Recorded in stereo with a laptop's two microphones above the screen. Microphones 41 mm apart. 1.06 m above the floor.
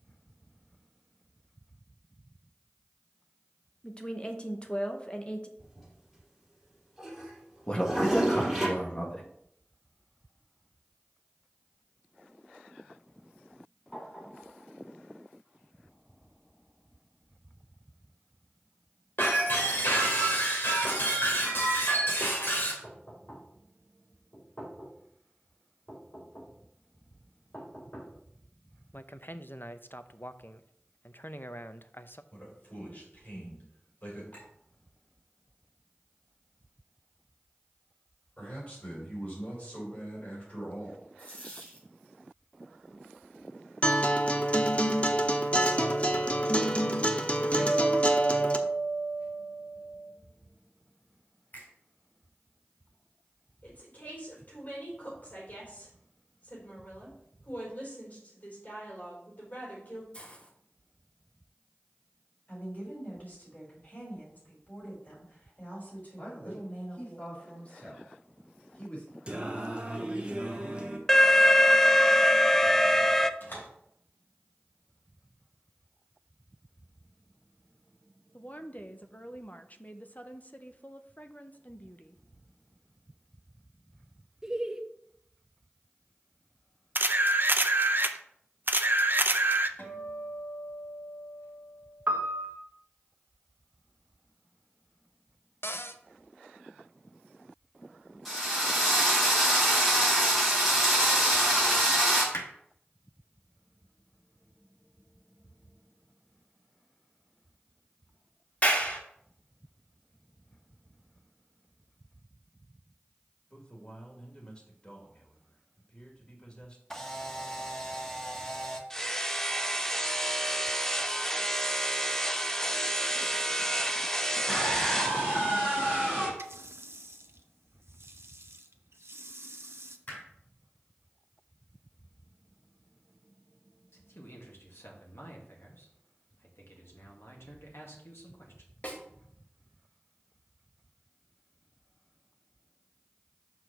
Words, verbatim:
Between eighteen twelve and eighteen... What 어디서 감기가 나네? My companions and I stopped walking, and turning around, I saw... What a foolish pain, like a... Perhaps then he was not so bad after all. It's a case of too many cooks, I guess, said Marilla, who had listened to this dialogue with a rather guilty... Having given notice to their companions, they boarded them, and also took a little man on board for himself. He was dying. The warm days of early March made the southern city full of fragrance and beauty. Both the wild and domestic dog, however, appeared to be possessed. Since you interest yourself in my affairs, I think it is now my turn to ask you some questions.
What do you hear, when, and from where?
3.8 s a woman speaking: 25° left (ahead or behind), 0.9 m
5.6 s a toilet flushing: centre (ahead or behind), 3.5 m
7.7 s a man speaking: 25° left (ahead or behind), 1.9 m
13.9 s tapping: 5° right (ahead or behind), 3.5 m
19.2 s breaking glass: 55° left (ahead or behind), 1.9 m
22.8 s knocking: 45° left (ahead or behind), 4 m
28.9 s a man speaking: 50° left (ahead or behind), 0.6 m
32.3 s a man speaking: 45° left (ahead or behind), 4 m
34.3 s a clink: 35° left (ahead or behind), 4 m
38.4 s a man speaking: 35° left (ahead or behind), 4 m
41.2 s a dropped coin: 30° left (ahead or behind), 3 m
43.8 s a guitar: 30° left (ahead or behind), 0.8 m
47.6 s a guitar: 30° right (ahead or behind), 1.6 m
51.5 s a finger snap: 45° left (ahead or behind), 4.5 m
53.6 s a woman speaking: 40° left (ahead or behind), 4 m
60.1 s a hiss: 25° left (ahead or behind), 1.7 m
62.5 s a woman speaking: 40° left (ahead or behind), 4.5 m
66.2 s a man speaking: 35° left (ahead or behind), 2.5 m
69.3 s singing: 25° right (ahead or behind), 1.1 m
71.1 s an alarm: 5° left (ahead or behind), 0.5 m
73.4 s a door slam: 45° left (ahead or behind), 3 m
78.3 s a woman speaking: 40° left (ahead or behind), 0.6 m
84.4 s laughter: 15° right (ahead or behind), 0.9 m
87.0 s a camera shutter: 55° right (ahead or behind), 0.6 m
89.8 s a guitar: 45° left (ahead or behind), 2.5 m
92.1 s a piano: 60° right (ahead or behind), 1.2 m
95.6 s a cupboard door: 60° left (ahead or behind), 0.6 m
98.2 s a drill: 5° left (ahead or behind), 3 m
102.3 s hammering: 70° left (ahead or behind), 1.1 m
108.6 s a clap: 35° left (ahead or behind), 1.8 m
113.5 s a man speaking: 25° left (ahead or behind), 1.9 m
116.9 s a camera shutter: 10° left (ahead or behind), 1.4 m
118.9 s hammering: 15° left (ahead or behind), 0.6 m
124.5 s a scream: 20° left (ahead or behind), 4 m
126.4 s a running tap: 75° right (ahead or behind), 0.7 m
130.1 s hammering: 45° left (ahead or behind), 4.5 m
133.9 s a man speaking: 70° left (ahead or behind), 1.9 m
138.8 s a snare drum: 35° left (ahead or behind), 2 m